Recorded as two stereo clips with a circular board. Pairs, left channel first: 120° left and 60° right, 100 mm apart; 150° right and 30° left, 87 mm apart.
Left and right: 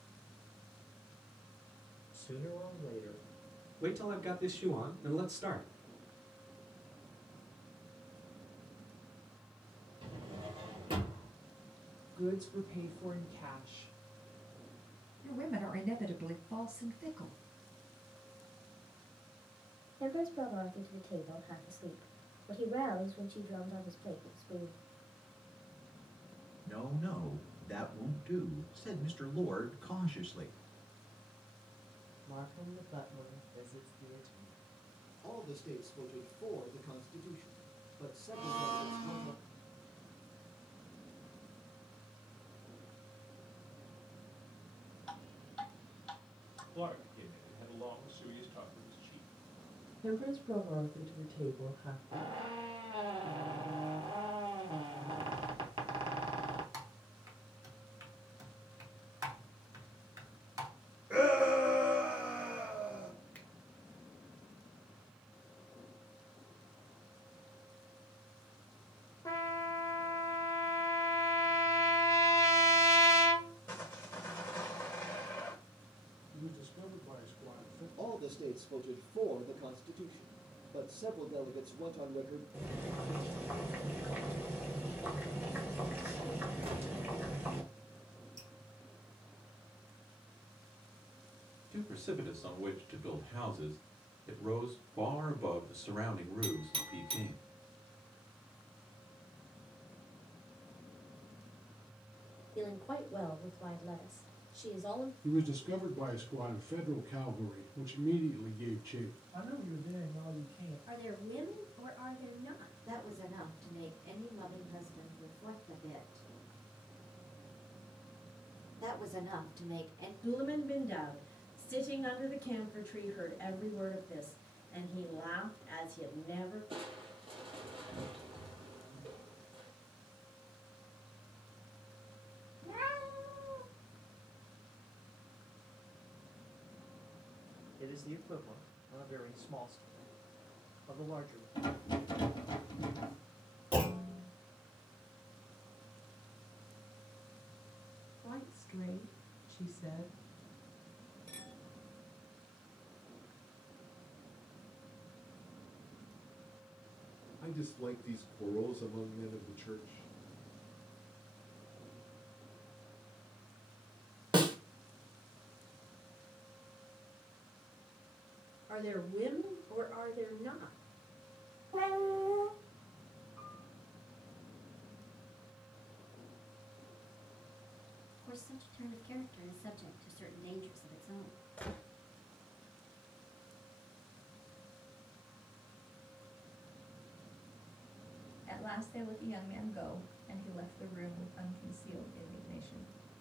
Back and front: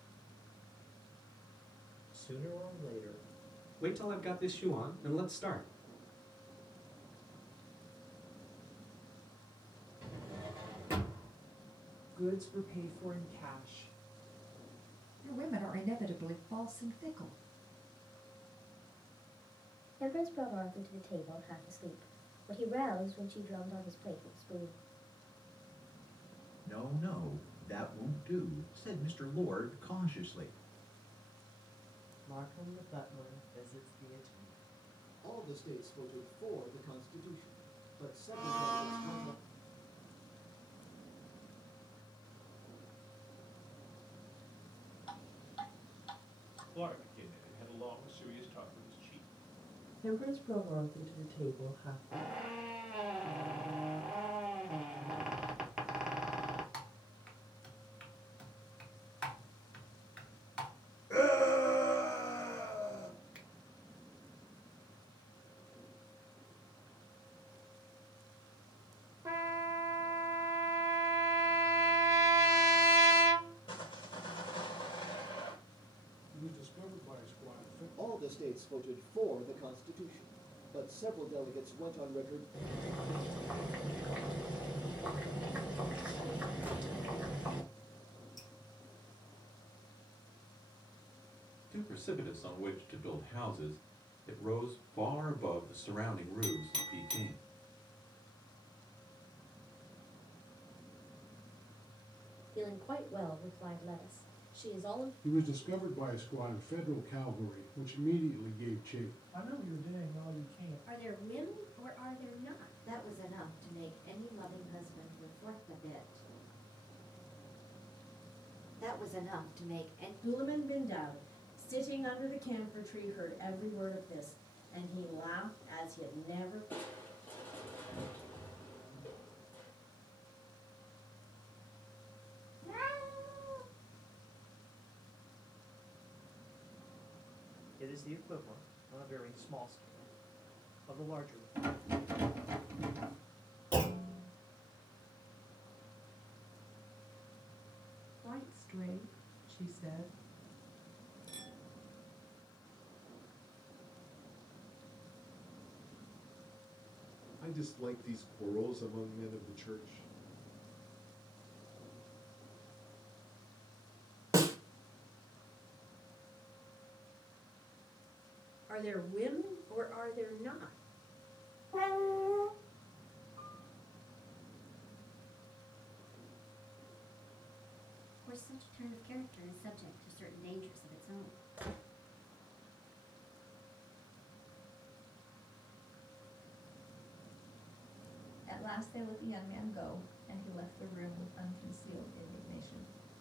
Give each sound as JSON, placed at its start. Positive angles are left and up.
{"t": 2.1, "sound": "a man speaking", "azimuth_deg": 150, "distance_m": 1.3}
{"t": 3.8, "sound": "a man speaking", "azimuth_deg": -70, "distance_m": 1.9}
{"t": 10.0, "sound": "a drawer", "azimuth_deg": -30, "distance_m": 2.0}
{"t": 12.2, "sound": "a woman speaking", "azimuth_deg": -70, "distance_m": 2.5}
{"t": 15.2, "sound": "a woman speaking", "azimuth_deg": -10, "distance_m": 1.3}
{"t": 20.0, "sound": "a woman speaking", "azimuth_deg": -65, "distance_m": 2.0}
{"t": 26.6, "sound": "a man speaking", "azimuth_deg": -150, "distance_m": 1.4}
{"t": 32.3, "sound": "a woman speaking", "azimuth_deg": -50, "distance_m": 2.0}
{"t": 35.2, "sound": "a man speaking", "azimuth_deg": -150, "distance_m": 1.6}
{"t": 38.3, "sound": "a blender", "azimuth_deg": -50, "distance_m": 2.5}
{"t": 45.1, "sound": "dripping", "azimuth_deg": -160, "distance_m": 1.3}
{"t": 46.7, "sound": "a man speaking", "azimuth_deg": -55, "distance_m": 2.5}
{"t": 50.0, "sound": "a woman speaking", "azimuth_deg": -85, "distance_m": 2.0}
{"t": 52.1, "sound": "a squeak", "azimuth_deg": -50, "distance_m": 0.6}
{"t": 56.7, "sound": "typing on a keyboard", "azimuth_deg": -75, "distance_m": 1.0}
{"t": 61.1, "sound": "a shout", "azimuth_deg": -125, "distance_m": 1.4}
{"t": 63.4, "sound": "a finger snap", "azimuth_deg": 80, "distance_m": 0.9}
{"t": 69.2, "sound": "a trumpet", "azimuth_deg": 75, "distance_m": 0.5}
{"t": 73.7, "sound": "sawing", "azimuth_deg": -170, "distance_m": 1.2}
{"t": 76.3, "sound": "a man speaking", "azimuth_deg": -60, "distance_m": 2.5}
{"t": 78.0, "sound": "a man speaking", "azimuth_deg": -35, "distance_m": 2.5}
{"t": 82.5, "sound": "boiling", "azimuth_deg": -25, "distance_m": 1.0}
{"t": 86.6, "sound": "a gunshot", "azimuth_deg": -40, "distance_m": 0.9}
{"t": 88.4, "sound": "dripping", "azimuth_deg": -65, "distance_m": 1.7}
{"t": 91.7, "sound": "a man speaking", "azimuth_deg": -100, "distance_m": 1.4}
{"t": 96.4, "sound": "a clink", "azimuth_deg": -70, "distance_m": 2.0}
{"t": 102.5, "sound": "a woman speaking", "azimuth_deg": -170, "distance_m": 1.6}
{"t": 105.2, "sound": "a man speaking", "azimuth_deg": -90, "distance_m": 1.6}
{"t": 109.3, "sound": "a man speaking", "azimuth_deg": -85, "distance_m": 2.0}
{"t": 110.9, "sound": "a woman speaking", "azimuth_deg": -80, "distance_m": 2.0}
{"t": 112.8, "sound": "a woman speaking", "azimuth_deg": -95, "distance_m": 1.6}
{"t": 118.8, "sound": "a woman speaking", "azimuth_deg": -45, "distance_m": 2.5}
{"t": 120.2, "sound": "a woman speaking", "azimuth_deg": -170, "distance_m": 2.0}
{"t": 126.7, "sound": "crushing", "azimuth_deg": -80, "distance_m": 0.9}
{"t": 132.6, "sound": "a cat meowing", "azimuth_deg": -55, "distance_m": 1.6}
{"t": 137.8, "sound": "a man speaking", "azimuth_deg": -65, "distance_m": 2.0}
{"t": 141.6, "sound": "a rattle", "azimuth_deg": 90, "distance_m": 0.7}
{"t": 143.7, "sound": "a clunk", "azimuth_deg": -110, "distance_m": 1.7}
{"t": 148.2, "sound": "a woman speaking", "azimuth_deg": 100, "distance_m": 1.2}
{"t": 151.3, "sound": "a clink", "azimuth_deg": -165, "distance_m": 1.4}
{"t": 157.4, "sound": "a man speaking", "azimuth_deg": 145, "distance_m": 1.2}
{"t": 164.3, "sound": "a snare drum", "azimuth_deg": -20, "distance_m": 0.6}
{"t": 168.7, "sound": "a woman speaking", "azimuth_deg": -55, "distance_m": 1.4}
{"t": 171.7, "sound": "a cat meowing", "azimuth_deg": -40, "distance_m": 2.5}
{"t": 173.4, "sound": "a piano", "azimuth_deg": -120, "distance_m": 1.2}
{"t": 178.2, "sound": "a woman speaking", "azimuth_deg": 150, "distance_m": 1.8}
{"t": 181.6, "sound": "a gunshot", "azimuth_deg": 65, "distance_m": 0.6}
{"t": 188.5, "sound": "a woman speaking", "azimuth_deg": -170, "distance_m": 2.0}